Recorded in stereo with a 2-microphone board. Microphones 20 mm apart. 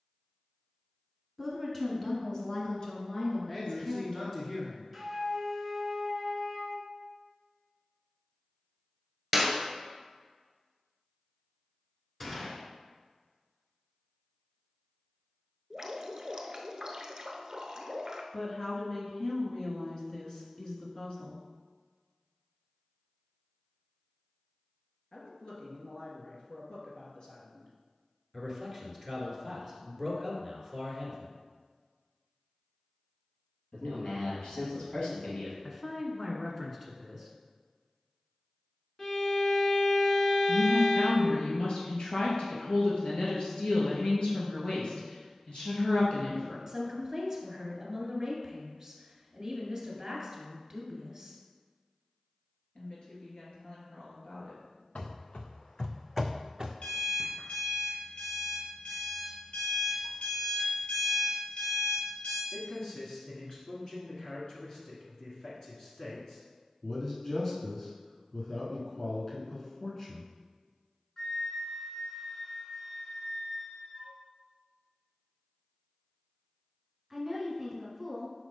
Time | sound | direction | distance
1.4 | a woman speaking | centre (ahead or behind) | 1.2 m
3.5 | a man speaking | 15° left (ahead or behind) | 1.2 m
4.9 | a flute | centre (ahead or behind) | 0.8 m
9.3 | a clap | 5° right (ahead or behind) | 1.5 m
12.2 | a gunshot | 10° left (ahead or behind) | 1.5 m
15.7 | dripping | 25° right (ahead or behind) | 0.8 m
18.3 | a woman speaking | 35° left (ahead or behind) | 1.5 m
25.1 | a man speaking | 50° left (ahead or behind) | 1.9 m
28.3 | a man speaking | 10° left (ahead or behind) | 2.0 m
33.7 | a man speaking | 55° left (ahead or behind) | 2.5 m
35.6 | a man speaking | 5° left (ahead or behind) | 1.2 m
39.0 | a violin | 20° left (ahead or behind) | 1.5 m
40.5 | a woman speaking | 50° left (ahead or behind) | 2 m
46.7 | a woman speaking | 15° right (ahead or behind) | 1.8 m
52.8 | a woman speaking | 50° left (ahead or behind) | 2.5 m
55.0 | running footsteps | 80° left | 0.9 m
56.8 | an alarm clock | 65° left (ahead or behind) | 1.8 m
62.5 | a man speaking | 30° left (ahead or behind) | 2.0 m
66.8 | a man speaking | 20° left (ahead or behind) | 1.4 m
71.2 | a flute | 25° left (ahead or behind) | 1.1 m
77.1 | a woman speaking | 15° right (ahead or behind) | 1.6 m